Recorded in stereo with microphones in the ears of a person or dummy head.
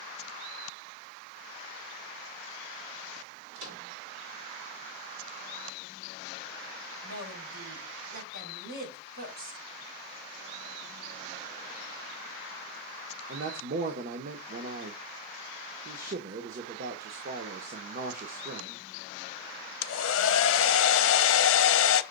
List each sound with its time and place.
3.5 s a microwave: 80° right, 3 m
7.0 s a woman speaking: 75° right (ahead or behind), 4.5 m
13.3 s a man speaking: 45° right (ahead or behind), 0.8 m
19.8 s a hair dryer: 80° left, 0.6 m